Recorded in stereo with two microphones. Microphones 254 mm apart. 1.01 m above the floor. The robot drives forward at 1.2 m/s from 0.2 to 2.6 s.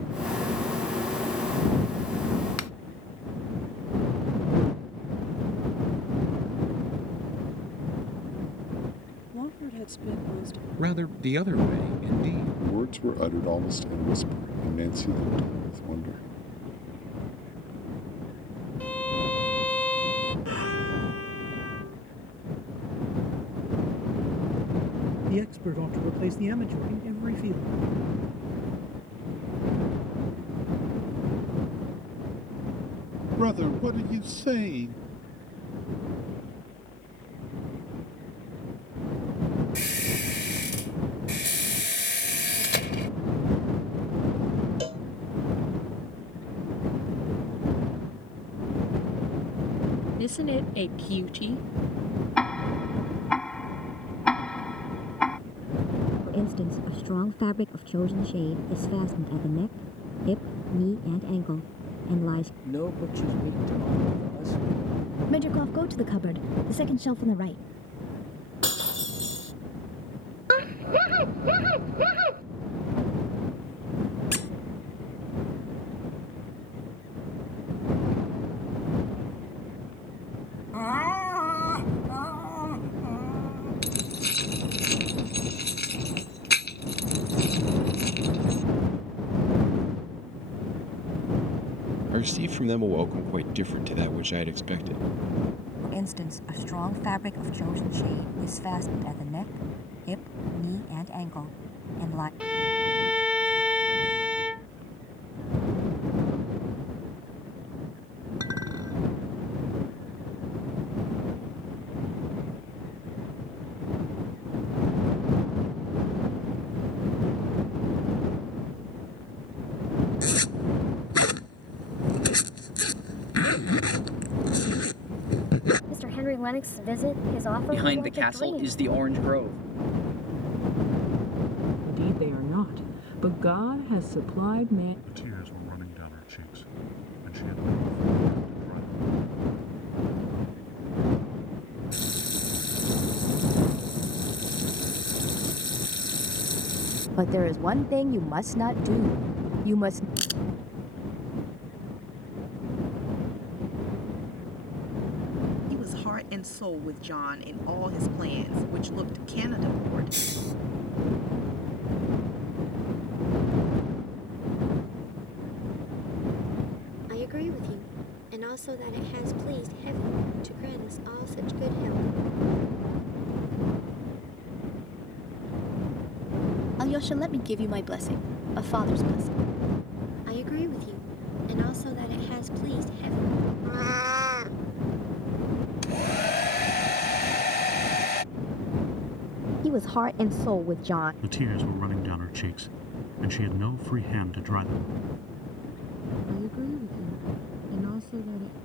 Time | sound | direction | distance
2.6 | a finger snap | 85° left | ?
9.3 | a woman speaking | 30° left (ahead or behind) | ?
10.8 | a man speaking | 45° right (ahead or behind) | ?
12.6 | a man speaking | 35° left (ahead or behind) | ?
18.8 | a violin | 5° left (ahead or behind) | ?
20.4 | a violin | 65° right (ahead or behind) | ?
25.3 | a man speaking | 35° right (ahead or behind) | ?
33.4 | a man speaking | 30° right (ahead or behind) | ?
39.8 | a squeak | 45° left (ahead or behind) | ?
44.8 | a cowbell | 25° right (ahead or behind) | ?
50.2 | a woman speaking | 60° left (ahead or behind) | ?
52.4 | ticking | 5° left (ahead or behind) | ?
56.2 | a woman speaking | 20° left (ahead or behind) | ?
62.6 | a man speaking | 10° left (ahead or behind) | ?
65.3 | a woman speaking | 50° left (ahead or behind) | ?
68.6 | breaking glass | 50° right (ahead or behind) | ?
70.5 | a scream | 35° right (ahead or behind) | ?
74.3 | a squeak | 65° left (ahead or behind) | ?
80.7 | crying | 10° left (ahead or behind) | ?
83.8 | keys jangling | 40° left (ahead or behind) | ?
92.1 | a man speaking | 25° right (ahead or behind) | ?
95.8 | a woman speaking | 10° left (ahead or behind) | ?
102.4 | a violin | 5° right (ahead or behind) | ?
108.4 | a clink | 80° right | ?
120.2 | a zipper | 75° left (ahead or behind) | ?
125.9 | a woman speaking | 5° left (ahead or behind) | ?
127.7 | a man speaking | 45° right (ahead or behind) | ?
131.8 | a woman speaking | 80° right | ?
135.1 | a man speaking | 75° left (ahead or behind) | ?
141.9 | a running tap | 90° left | ?
147.2 | a woman speaking | 10° right (ahead or behind) | ?
150.2 | a crack | 75° left (ahead or behind) | ?
155.7 | a woman speaking | 60° right (ahead or behind) | ?
160.1 | a hiss | 45° right (ahead or behind) | ?
167.1 | a woman speaking | 40° right (ahead or behind) | ?
176.8 | a woman speaking | centre (ahead or behind) | ?
180.3 | a woman speaking | 50° left (ahead or behind) | ?
183.7 | a cat meowing | 15° right (ahead or behind) | ?
185.8 | a hair dryer | 40° left (ahead or behind) | ?
189.6 | a woman speaking | 15° right (ahead or behind) | ?
191.2 | a man speaking | 70° right (ahead or behind) | ?
196.3 | a woman speaking | 15° right (ahead or behind) | ?